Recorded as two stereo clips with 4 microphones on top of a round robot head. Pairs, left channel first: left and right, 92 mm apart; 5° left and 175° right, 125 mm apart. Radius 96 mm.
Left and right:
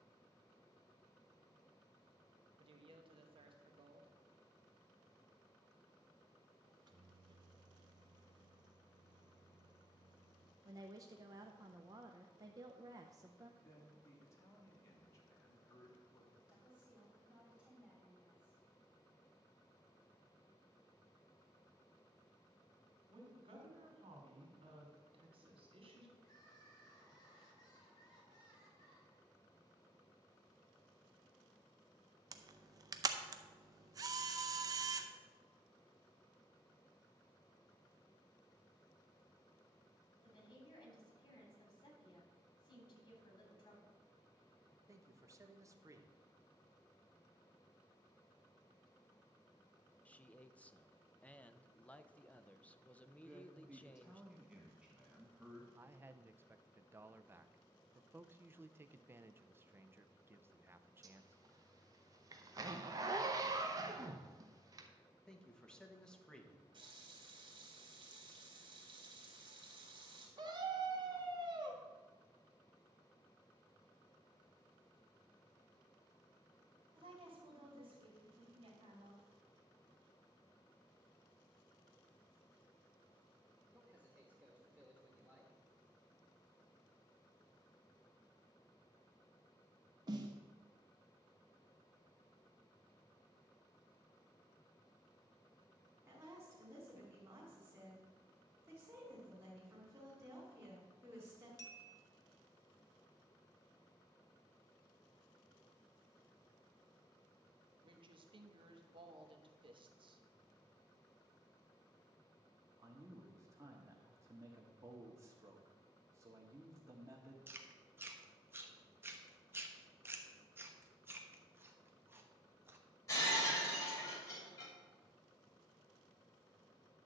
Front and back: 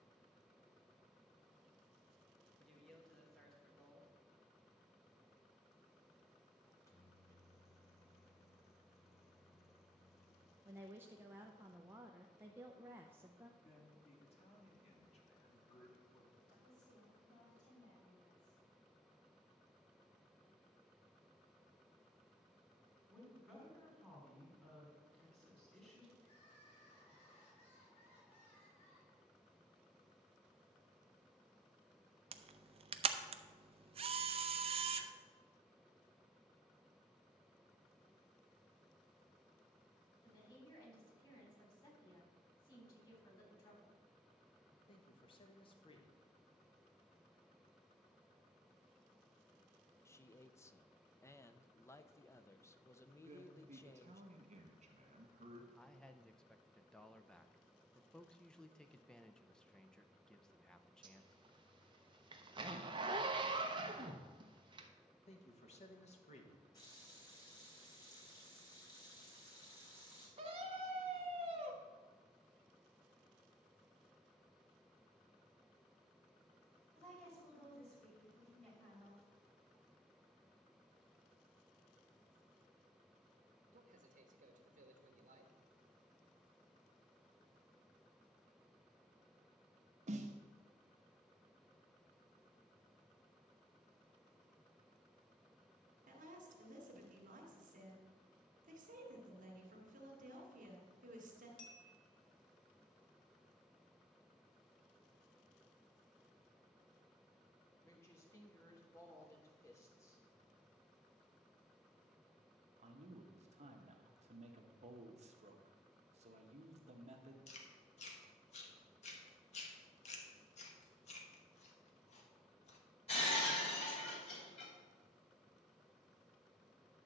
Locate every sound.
2.6 s a man speaking: 85° right, 1.3 m
6.6 s a microwave: 60° right, 1.0 m
10.7 s a woman speaking: 115° right, 0.6 m
13.6 s a man speaking: 35° left, 2.5 m
16.5 s a woman speaking: 5° right, 3 m
23.1 s a woman speaking: 80° right, 3.5 m
26.2 s crying: 45° left, 5 m
32.3 s a camera shutter: 140° right, 0.5 m
40.2 s a woman speaking: 55° left, 4 m
44.9 s a man speaking: 40° right, 1.2 m
50.0 s a man speaking: 35° left, 0.6 m
53.2 s a man speaking: 165° right, 1.8 m
55.8 s a man speaking: 75° right, 0.6 m
61.0 s a zipper: 130° right, 0.8 m
65.3 s a man speaking: 10° left, 1.5 m
66.7 s a running tap: 60° right, 2.5 m
70.4 s a scream: 135° right, 1.7 m
77.0 s a woman speaking: 80° right, 3 m
83.7 s a man speaking: 165° right, 1.1 m
90.1 s a snare drum: 145° right, 0.7 m
96.1 s a woman speaking: 160° right, 2 m
101.6 s a bell: 50° left, 1.0 m
107.8 s a woman speaking: 65° right, 1.4 m
112.8 s a man speaking: 150° right, 1.2 m
117.5 s chewing: 25° right, 1.2 m
123.1 s breaking glass: 35° left, 3 m